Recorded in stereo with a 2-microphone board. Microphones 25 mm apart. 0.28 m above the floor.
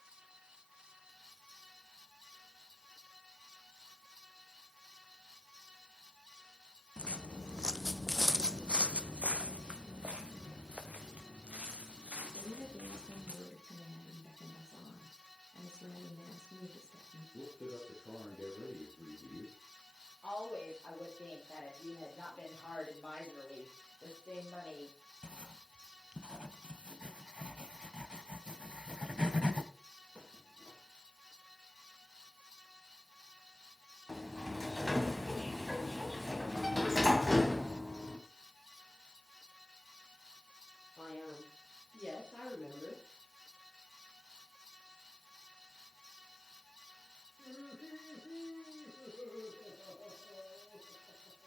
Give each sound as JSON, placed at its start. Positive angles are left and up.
{"t": 7.0, "sound": "footsteps", "side_deg": 55, "distance_m": 1.0}
{"t": 12.3, "sound": "a woman speaking", "side_deg": 35, "distance_m": 6.5}
{"t": 17.3, "sound": "a man speaking", "side_deg": 70, "distance_m": 5.5}
{"t": 20.2, "sound": "a woman speaking", "side_deg": 75, "distance_m": 7.0}
{"t": 25.2, "sound": "writing", "side_deg": -40, "distance_m": 1.0}
{"t": 30.1, "sound": "a squeak", "side_deg": 80, "distance_m": 7.5}
{"t": 34.1, "sound": "a sliding door", "side_deg": -15, "distance_m": 1.9}
{"t": 41.0, "sound": "a man speaking", "side_deg": 70, "distance_m": 6.5}
{"t": 47.4, "sound": "laughter", "side_deg": 75, "distance_m": 5.0}